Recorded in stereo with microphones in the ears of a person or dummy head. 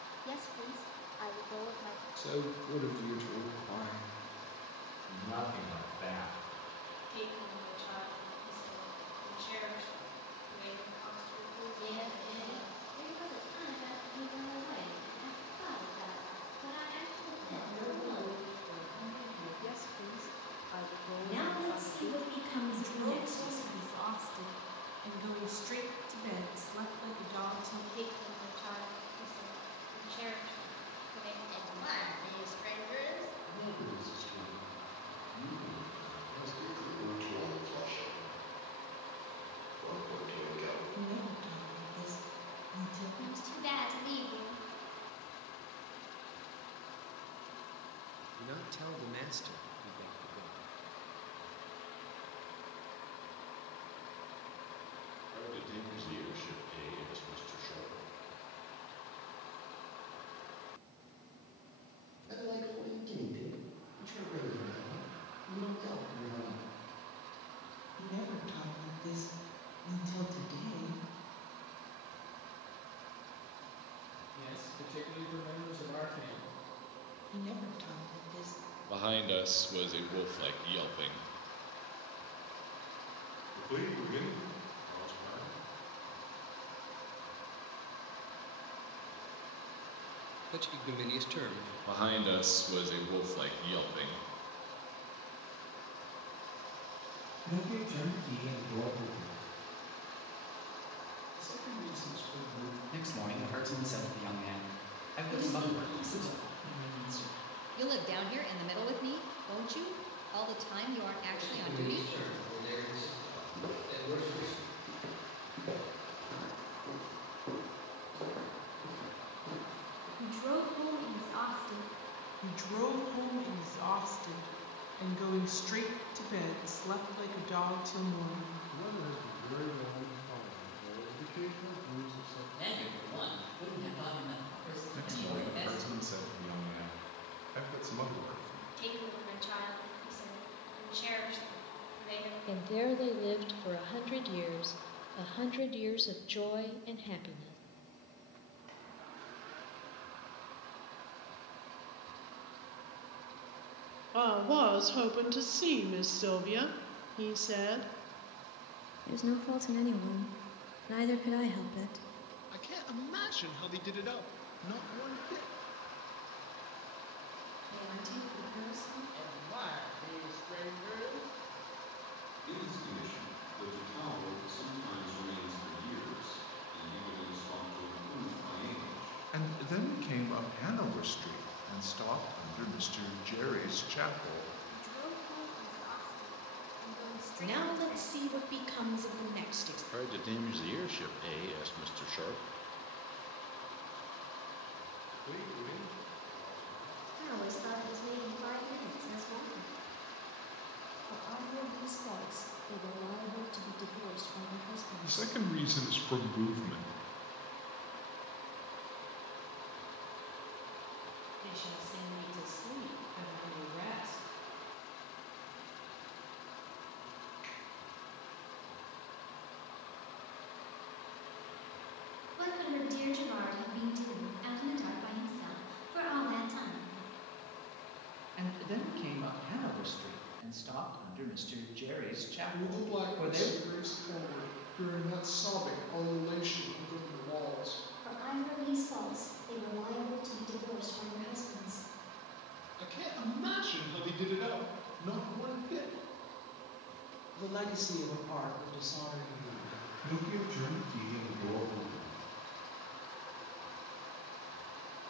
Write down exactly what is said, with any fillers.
So, what is the usual crime? Nothing like that. Yes, please. I will go Now and let's find see what Daisy. becomes next as he's exhausted and going straight to bed, slept like a dog till Nothing, Missus Kelly. You know that. Let's get Gilbert to run the flushing. One point to it, Kelly. we never talk like this until It was too bad to leave you. Do not tell the master, he begged the girl. Hard to think his leadership paid us, Mister Sharp. I like holding guinea pig. You try rather than yelling. And you don't yell when you're alone. we never talk like this until today. Yes, particularly for members of our family. we never talk like this. Behind us was a wolf-like yelping. The play begin, Boss Man. Which ignominious term? Behind us was a wolf-like yelping. Have your turn key and door open. The second reasons for the move. Next morning, the herdsman said to the young man, I will It do is some other work for you. impossible, Prime Minister. You'll live down here in the middle with me, won't you? All the time you aren't actually on duty? Turn for their decision. Then yours first. He drove home exhausted. He drove home exhausted and going straight to bed, slept like a dog till morning. The weather has been very warm and fine, though with occasional breeze of south. Daniel, for one, wouldn't have gotten enough hours to Next enjoy morning, the best. herdsman said to the young man, I've got some other work for you. Take them, my child, he said, and cherish them, for they have... And there they lived for a hundred years, a hundred years of joy and happiness. I was hoping to see Miss Sylvia, he said. There's no fault in anyone. Neither could I help it. I can't imagine how they did it up. Not one bit. May I take the parasol? Admire these strangers. In this condition, the fatale sometimes remains for years, and even is thought to improve by age. And then we came up Hanover Street and stopped under Mister Jerry's chapel. He drove home exhausted and going straight to bed. Now let's see what becomes of the next ex- Tried to damage the airship, eh? Asked Mister Sharp. The play begin, Boss Man. I always thought it was maybe five minutes, as wanted. For either of these faults, they were liable to be divorced by their husbands. The second reason is for movement. They shall send me to sleep, that I may rest. What could her dear Gerard have been doing out in the dark by himself for all that time? And then we came up Hanover Street and stopped under Mister Jerry's chapel. All the blackness raced forward, hearing that sobbing ululation within the walls. For either of these faults, they were liable to be divorced by their husbands. I can't imagine how they did it up. Not one bit. The legacy of a part would dishonor you, Pinocchio turned the key and the door opened.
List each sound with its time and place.
0.2 s a woman speaking: 20° left (ahead or behind), 0.5 m
2.2 s a man speaking: 30° left (ahead or behind), 1.0 m
5.1 s a man speaking: 15° left (ahead or behind), 3.5 m
7.1 s a woman speaking: 35° left (ahead or behind), 4.5 m
11.8 s a woman speaking: 25° left (ahead or behind), 2.5 m
17.4 s a woman speaking: 65° right (ahead or behind), 3.5 m
19.6 s a woman speaking: 60° left (ahead or behind), 0.5 m
21.2 s a woman speaking: 40° left (ahead or behind), 1.5 m
22.7 s a woman speaking: 60° right (ahead or behind), 1.2 m
27.9 s a woman speaking: 5° right (ahead or behind), 0.8 m
31.5 s a woman speaking: 55° left (ahead or behind), 1.8 m
33.5 s a man speaking: 80° left, 2 m
36.6 s a toilet flushing: 55° right (ahead or behind), 2 m
41.0 s a woman speaking: 50° right (ahead or behind), 1.8 m
43.2 s a woman speaking: 75° left (ahead or behind), 2 m
48.4 s a man speaking: 60° right (ahead or behind), 0.7 m
55.3 s a man speaking: 5° left (ahead or behind), 1.9 m
62.3 s a man speaking: 20° right (ahead or behind), 4.5 m
68.0 s a woman speaking: 55° left (ahead or behind), 2.5 m
74.3 s a man speaking: 10° left (ahead or behind), 3.5 m
77.3 s a woman speaking: centre (ahead or behind), 1.5 m
78.9 s a man speaking: 45° right (ahead or behind), 0.6 m
83.5 s a man speaking: 90° left, 1.7 m
90.5 s a man speaking: 55° right (ahead or behind), 0.7 m
91.9 s a man speaking: 70° right (ahead or behind), 0.9 m
97.5 s a man speaking: 55° right (ahead or behind), 2.5 m
101.3 s a man speaking: 40° right (ahead or behind), 4.5 m
102.9 s a man speaking: 5° left (ahead or behind), 2 m
105.3 s a woman speaking: 75° right (ahead or behind), 4 m
107.8 s a woman speaking: 60° right (ahead or behind), 0.6 m
111.3 s a man speaking: 35° left (ahead or behind), 3 m
113.5 s footsteps: 15° right (ahead or behind), 2 m
120.2 s a woman speaking: 80° right, 0.9 m
122.4 s a woman speaking: 60° left (ahead or behind), 1.2 m
128.7 s a man speaking: 80° left, 0.8 m
132.6 s a man speaking: 10° left (ahead or behind), 4 m
134.9 s a man speaking: 55° right (ahead or behind), 1.1 m
138.8 s a woman speaking: 45° left (ahead or behind), 2 m
142.5 s a woman speaking: 35° left (ahead or behind), 0.6 m
148.7 s chopping: 40° right (ahead or behind), 1.8 m
154.1 s a woman speaking: 45° right (ahead or behind), 0.6 m
159.1 s a woman speaking: 55° left (ahead or behind), 0.5 m
162.5 s a man speaking: 50° left (ahead or behind), 0.5 m
167.7 s a woman speaking: 75° right (ahead or behind), 2.0 m
169.1 s a woman speaking: 5° right (ahead or behind), 1.0 m
172.5 s a man speaking: 25° left (ahead or behind), 3 m
179.3 s a man speaking: 70° left (ahead or behind), 0.9 m
184.7 s a woman speaking: 45° left (ahead or behind), 1.0 m
187.4 s a woman speaking: 50° right (ahead or behind), 0.9 m
189.9 s a man speaking: 5° right (ahead or behind), 0.6 m
195.1 s a man speaking: 30° left (ahead or behind), 1.2 m
197.2 s a woman speaking: 55° right (ahead or behind), 1.0 m
201.1 s a woman speaking: 20° left (ahead or behind), 1.0 m
205.0 s a man speaking: 10° left (ahead or behind), 0.7 m
211.4 s a woman speaking: 40° right (ahead or behind), 1.2 m
217.4 s a finger snap: 5° left (ahead or behind), 5 m
222.4 s a woman speaking: 85° right, 2.5 m
228.4 s a man speaking: 50° right (ahead or behind), 1.7 m
232.5 s a woman speaking: 35° left (ahead or behind), 2 m
238.0 s a woman speaking: 5° right (ahead or behind), 4 m
242.8 s a man speaking: 35° right (ahead or behind), 1.9 m
247.3 s a woman speaking: 25° left (ahead or behind), 2 m
250.0 s a man speaking: 60° right (ahead or behind), 1.7 m